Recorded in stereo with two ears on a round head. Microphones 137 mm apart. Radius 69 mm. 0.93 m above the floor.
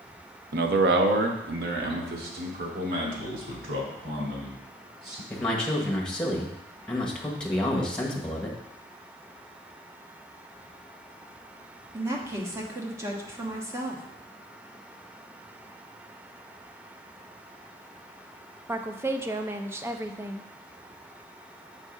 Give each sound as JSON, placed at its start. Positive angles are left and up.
{"t": 0.5, "sound": "a man speaking", "side_deg": -65, "distance_m": 0.7}
{"t": 5.3, "sound": "a man speaking", "side_deg": 5, "distance_m": 1.4}
{"t": 11.9, "sound": "a woman speaking", "side_deg": -20, "distance_m": 1.2}
{"t": 18.7, "sound": "a woman speaking", "side_deg": -15, "distance_m": 0.6}